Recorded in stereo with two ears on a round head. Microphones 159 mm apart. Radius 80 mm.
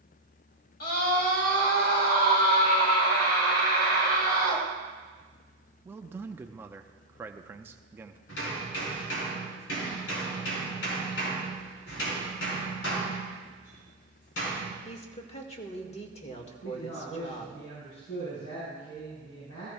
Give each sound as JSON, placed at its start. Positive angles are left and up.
{"t": 0.8, "sound": "a scream", "side_deg": 65, "distance_m": 4.0}
{"t": 5.8, "sound": "a man speaking", "side_deg": -10, "distance_m": 0.6}
{"t": 8.3, "sound": "hammering", "side_deg": 85, "distance_m": 4.0}
{"t": 14.8, "sound": "a woman speaking", "side_deg": 40, "distance_m": 1.5}
{"t": 16.6, "sound": "a man speaking", "side_deg": 75, "distance_m": 5.0}